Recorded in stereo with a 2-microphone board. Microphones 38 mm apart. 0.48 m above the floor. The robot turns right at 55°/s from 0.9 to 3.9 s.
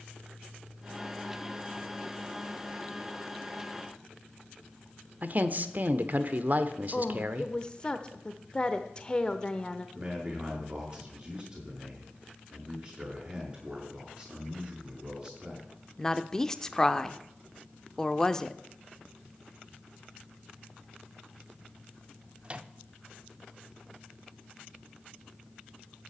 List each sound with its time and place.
5.2 s a man speaking: 45° right (ahead or behind), 1.1 m
6.9 s a woman speaking: 25° left (ahead or behind), 1.1 m
9.9 s a man speaking: 25° right (ahead or behind), 7 m
16.0 s a woman speaking: 15° left (ahead or behind), 0.8 m
22.4 s a microwave: 25° right (ahead or behind), 0.7 m